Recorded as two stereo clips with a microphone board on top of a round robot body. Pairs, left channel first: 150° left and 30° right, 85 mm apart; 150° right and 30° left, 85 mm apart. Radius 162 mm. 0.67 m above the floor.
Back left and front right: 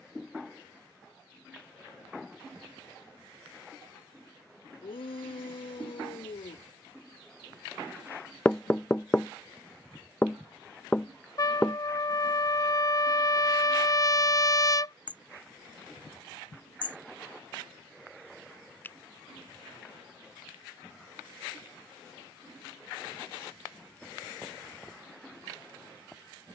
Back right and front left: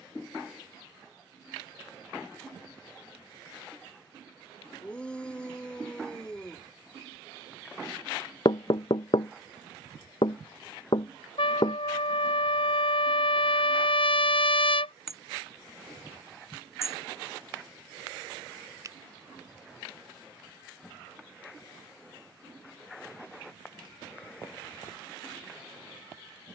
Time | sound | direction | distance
4.8 | a shout | 130° left | ?
8.4 | knocking | 135° right | ?
11.4 | a trumpet | 165° right | ?
15.1 | hammering | 115° left | ?
18.8 | a finger snap | 80° left | ?